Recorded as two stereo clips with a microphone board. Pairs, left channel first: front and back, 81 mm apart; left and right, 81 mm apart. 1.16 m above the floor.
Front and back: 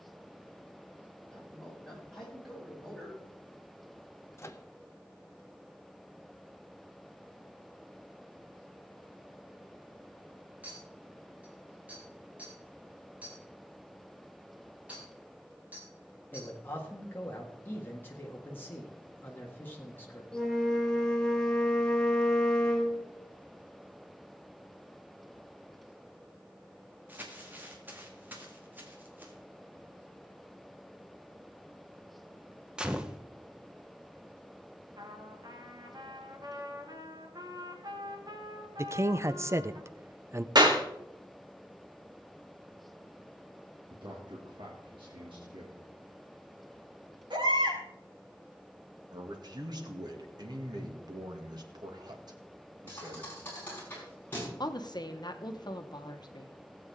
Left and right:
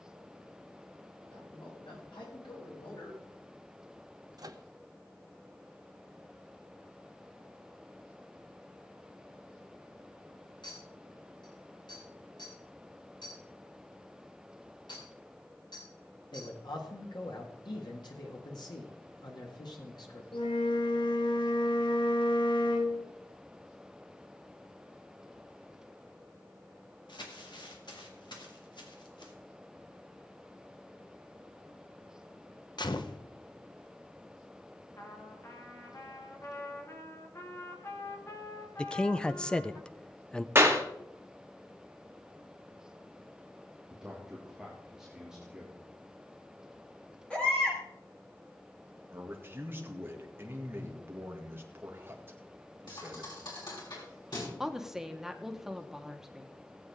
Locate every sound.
1.3 s a man speaking: 80° left, 6.5 m; by 3.2 s 90° left, 8 m
4.4 s a microwave: 55° right, 0.8 m
10.6 s a clink: 110° left, 6 m
16.3 s a man speaking: 65° left, 1.6 m
20.3 s a flute: 80° left, 1.5 m
27.1 s crumpling: 115° left, 2 m
32.8 s a gunshot: 100° left, 0.9 m
35.0 s a trumpet: 145° left, 1.9 m
38.8 s a man speaking: 165° left, 0.5 m
40.5 s a clap: 150° right, 1.7 m
43.9 s a man speaking: 170° right, 2 m
47.3 s a baby crying: 170° left, 5 m
49.1 s a man speaking: 150° right, 1.8 m
52.9 s a thud: 65° left, 5.5 m
54.6 s a woman speaking: 5° right, 1.1 m